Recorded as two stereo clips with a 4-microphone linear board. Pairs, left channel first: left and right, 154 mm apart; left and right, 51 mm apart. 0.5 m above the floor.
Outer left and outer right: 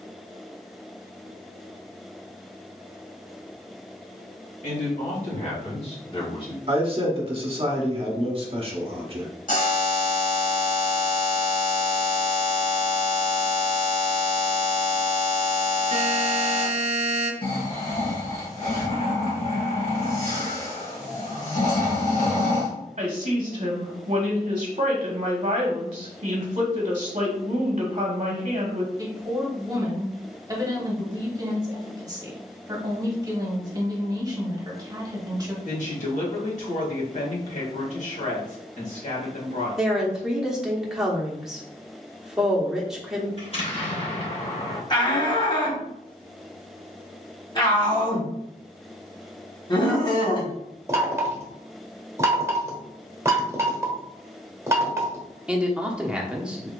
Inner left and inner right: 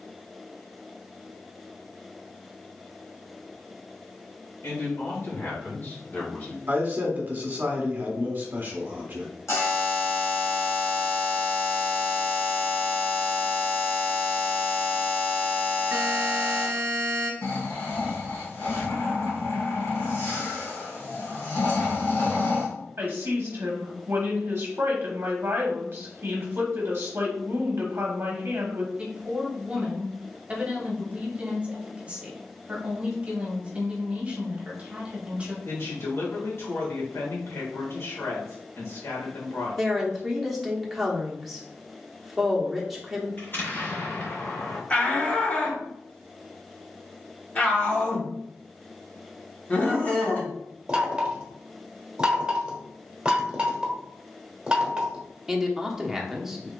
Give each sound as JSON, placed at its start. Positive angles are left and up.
{"t": 4.6, "sound": "a man speaking", "side_deg": 55, "distance_m": 2.0}
{"t": 6.7, "sound": "a man speaking", "side_deg": -40, "distance_m": 1.2}
{"t": 9.5, "sound": "a buzzer", "side_deg": 60, "distance_m": 2.5}
{"t": 15.9, "sound": "a buzzer", "side_deg": -50, "distance_m": 1.0}
{"t": 17.4, "sound": "snoring", "side_deg": 60, "distance_m": 1.9}
{"t": 23.0, "sound": "a woman speaking", "side_deg": -40, "distance_m": 1.0}
{"t": 29.0, "sound": "a woman speaking", "side_deg": -25, "distance_m": 1.3}
{"t": 35.6, "sound": "a woman speaking", "side_deg": 55, "distance_m": 2.0}
{"t": 39.8, "sound": "a woman speaking", "side_deg": -5, "distance_m": 1.1}
{"t": 43.4, "sound": "an explosion", "side_deg": 40, "distance_m": 2.5}
{"t": 44.9, "sound": "a shout", "side_deg": 30, "distance_m": 1.4}
{"t": 50.9, "sound": "knocking", "side_deg": -20, "distance_m": 1.0}
{"t": 55.5, "sound": "a man speaking", "side_deg": -5, "distance_m": 0.7}